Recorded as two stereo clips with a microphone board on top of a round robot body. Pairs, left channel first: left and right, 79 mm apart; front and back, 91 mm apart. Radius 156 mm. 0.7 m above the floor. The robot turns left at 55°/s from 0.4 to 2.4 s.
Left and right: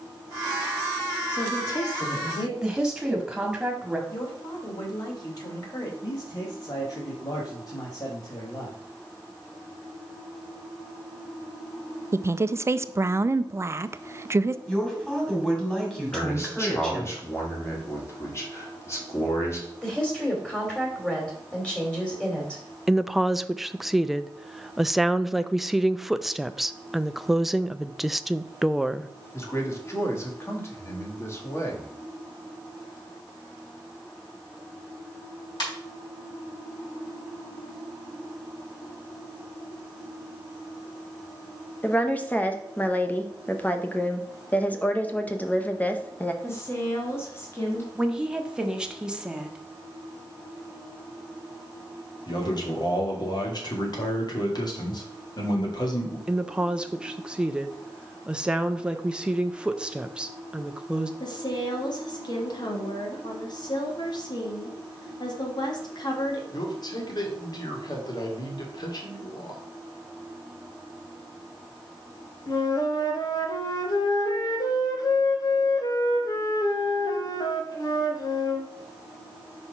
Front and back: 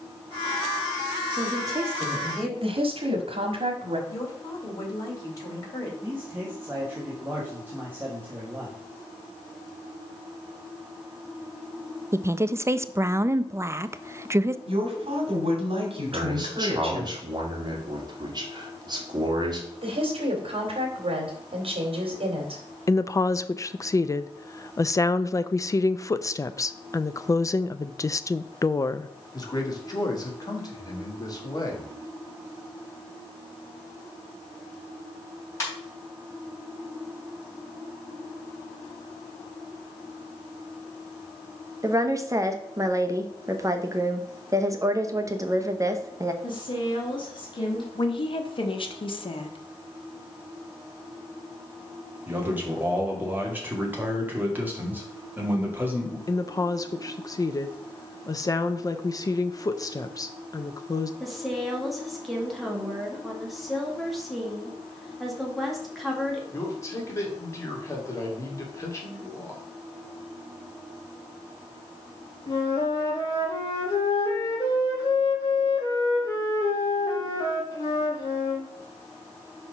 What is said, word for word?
So the taste of it, the, the history of contract rep. Your father would like you to encourage. These tastes I attribute largely to my sedentary life. He painted his face brown and black, drew his... Your father would like you to encourage him. There is a childish wonderment with which this glorious... The history of contract rent and changes in it. In the pause which succeeded, a sound like receding footsteps and the closing of a distant door. His greatest joys have come to him in this way. The runner said, my lady, replied the groom, that his orders were to deliver this, and that the sails skimmed. When he had finished, he said, the others were all obliged to retire to a distance, and when the peasant... In the pause which succeeded, a sound like receding footsteps and the closed... The sails skimmed homeward on the silver sea as the west covered... You have taken it into your head that I need to pension you on.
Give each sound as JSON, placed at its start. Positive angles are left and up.
{"t": 1.3, "sound": "a woman speaking", "azimuth_deg": 150, "distance_m": 2.0}
{"t": 2.6, "sound": "a woman speaking", "azimuth_deg": -170, "distance_m": 1.6}
{"t": 4.1, "sound": "a woman speaking", "azimuth_deg": 55, "distance_m": 2.5}
{"t": 6.0, "sound": "a man speaking", "azimuth_deg": 115, "distance_m": 1.5}
{"t": 12.1, "sound": "a woman speaking", "azimuth_deg": -130, "distance_m": 0.5}
{"t": 14.7, "sound": "a woman speaking", "azimuth_deg": 170, "distance_m": 2.5}
{"t": 16.1, "sound": "a man speaking", "azimuth_deg": 140, "distance_m": 2.5}
{"t": 19.8, "sound": "a woman speaking", "azimuth_deg": 165, "distance_m": 2.5}
{"t": 22.9, "sound": "a woman speaking", "azimuth_deg": -5, "distance_m": 0.5}
{"t": 29.3, "sound": "a man speaking", "azimuth_deg": 40, "distance_m": 2.0}
{"t": 35.6, "sound": "a ringtone", "azimuth_deg": 60, "distance_m": 3.5}
{"t": 41.8, "sound": "a woman speaking", "azimuth_deg": 150, "distance_m": 1.1}
{"t": 46.4, "sound": "a woman speaking", "azimuth_deg": 30, "distance_m": 1.6}
{"t": 48.0, "sound": "a woman speaking", "azimuth_deg": -10, "distance_m": 1.3}
{"t": 52.3, "sound": "a man speaking", "azimuth_deg": 110, "distance_m": 2.0}
{"t": 56.3, "sound": "a woman speaking", "azimuth_deg": -15, "distance_m": 0.7}
{"t": 61.2, "sound": "a woman speaking", "azimuth_deg": 90, "distance_m": 1.9}
{"t": 66.5, "sound": "a man speaking", "azimuth_deg": 60, "distance_m": 1.9}
{"t": 72.5, "sound": "a flute", "azimuth_deg": 50, "distance_m": 0.8}